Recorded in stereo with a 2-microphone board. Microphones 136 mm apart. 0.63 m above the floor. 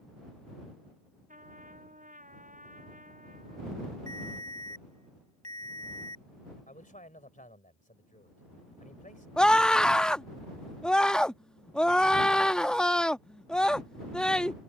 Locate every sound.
1.3 s a trumpet: 70° right (ahead or behind)
4.1 s a ringtone: 65° right (ahead or behind)
6.7 s a man speaking: 70° left (ahead or behind)
9.4 s a scream: 5° left (ahead or behind)